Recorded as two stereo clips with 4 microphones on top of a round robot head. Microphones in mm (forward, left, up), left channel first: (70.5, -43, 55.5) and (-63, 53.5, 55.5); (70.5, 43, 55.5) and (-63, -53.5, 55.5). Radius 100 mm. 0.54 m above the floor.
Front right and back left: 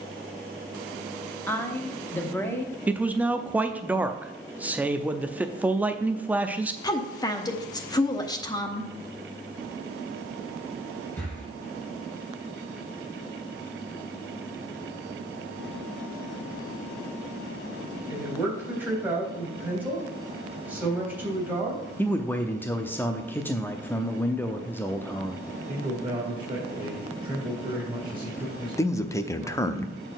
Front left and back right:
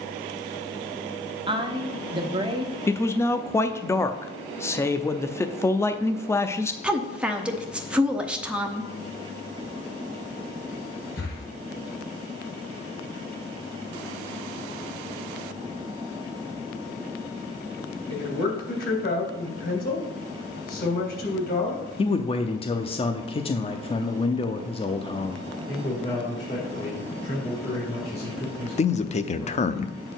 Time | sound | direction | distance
1.5 | a woman speaking | 105° right | 1.5 m
2.9 | a man speaking | 80° left | 0.6 m
6.8 | a woman speaking | 65° right | 1.0 m
11.2 | breathing | 45° left | 4 m
18.1 | a woman speaking | 65° left | 3.5 m
22.0 | a man speaking | 35° left | 0.7 m
25.7 | a man speaking | 85° left | 2.5 m
28.8 | a man speaking | 30° left | 0.8 m